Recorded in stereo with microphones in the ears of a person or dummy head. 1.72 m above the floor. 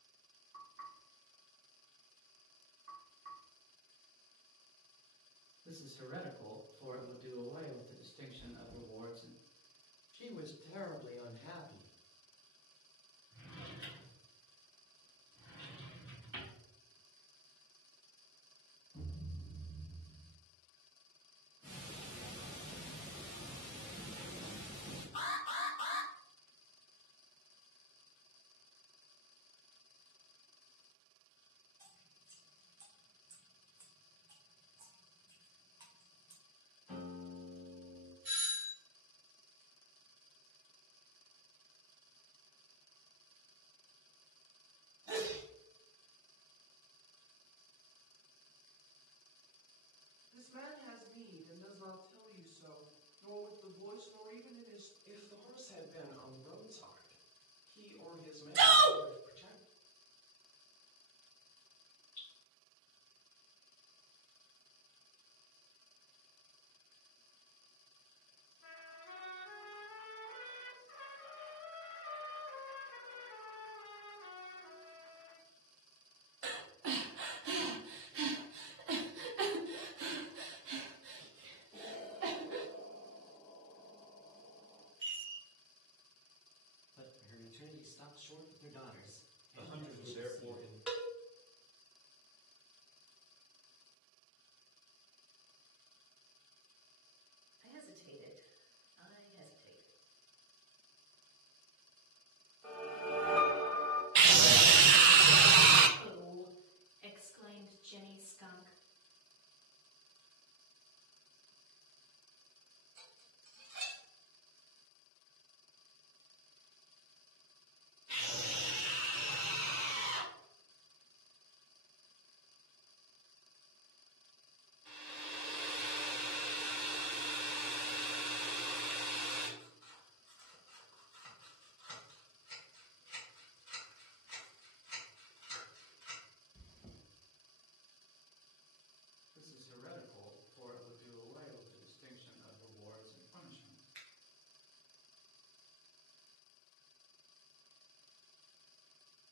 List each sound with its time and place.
0.5 s knocking: 45° right (ahead or behind), 1.3 m
5.7 s a man speaking: 35° right (ahead or behind), 1.2 m
8.4 s chewing: 35° right (ahead or behind), 2.0 m
10.1 s a man speaking: 50° left (ahead or behind), 0.8 m
13.3 s a drawer: 25° right (ahead or behind), 2.0 m
18.9 s a thud: 5° left (ahead or behind), 1.8 m
21.6 s ticking: centre (ahead or behind), 0.6 m
25.1 s an alarm: 30° left (ahead or behind), 0.6 m
31.8 s dripping: 20° right (ahead or behind), 0.5 m
36.9 s a guitar: 5° right (ahead or behind), 1.9 m
38.2 s a doorbell: 15° right (ahead or behind), 1.5 m
45.1 s a sneeze: 25° right (ahead or behind), 1.4 m
50.3 s a woman speaking: 20° right (ahead or behind), 1.4 m
55.0 s a woman speaking: 5° right (ahead or behind), 1.8 m
58.5 s a shout: 65° right (ahead or behind), 0.7 m
62.2 s dripping: centre (ahead or behind), 1.1 m
68.6 s a trumpet: 50° left (ahead or behind), 0.8 m
76.4 s breathing: 65° right (ahead or behind), 0.7 m
81.7 s an explosion: 20° right (ahead or behind), 1.7 m
85.0 s a chime: 25° right (ahead or behind), 0.8 m
87.0 s a man speaking: 5° left (ahead or behind), 1.5 m
89.5 s a man speaking: 60° right (ahead or behind), 1.5 m
90.9 s a cowbell: 5° right (ahead or behind), 0.6 m
97.6 s a woman speaking: 60° right (ahead or behind), 0.8 m
102.6 s a whoosh: 5° right (ahead or behind), 0.7 m
104.2 s a scream: 55° right (ahead or behind), 0.6 m
106.0 s a woman speaking: 10° right (ahead or behind), 1.4 m
113.0 s dishes clattering: 50° right (ahead or behind), 1.4 m
118.1 s a scream: 40° right (ahead or behind), 1.9 m
124.8 s a hair dryer: 10° right (ahead or behind), 1.6 m
129.6 s scissors: 5° left (ahead or behind), 1.7 m
136.6 s chewing: 10° left (ahead or behind), 1.0 m
139.3 s a man speaking: 10° left (ahead or behind), 1.1 m
143.9 s a finger snap: 35° right (ahead or behind), 0.6 m